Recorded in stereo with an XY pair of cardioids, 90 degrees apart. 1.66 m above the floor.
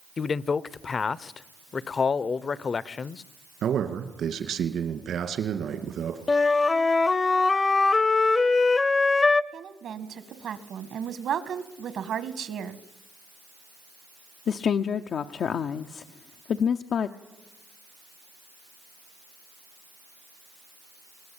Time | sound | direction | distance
0.2 | a man speaking | 45° left | 0.7 m
3.6 | a man speaking | 65° right | 2 m
6.3 | a flute | 35° left | 0.7 m
9.5 | a woman speaking | 70° right | 1.9 m
14.5 | a woman speaking | 65° left | 0.6 m